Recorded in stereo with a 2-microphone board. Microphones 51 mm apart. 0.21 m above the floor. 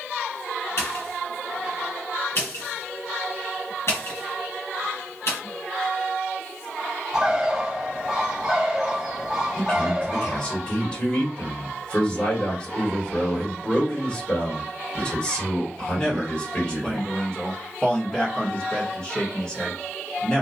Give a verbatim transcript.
He came to the castle gate to meet them, for Zydok's overthrow had broken the spell, which had so never his figure. Explained Lorenzo, falling back on his bed and shaking his head. Never.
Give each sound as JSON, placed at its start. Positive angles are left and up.
{"t": 0.8, "sound": "a pop", "side_deg": 60, "distance_m": 1.9}
{"t": 7.1, "sound": "a bird", "side_deg": -10, "distance_m": 1.6}
{"t": 9.6, "sound": "a man speaking", "side_deg": 25, "distance_m": 2.0}
{"t": 16.0, "sound": "a man speaking", "side_deg": 15, "distance_m": 1.7}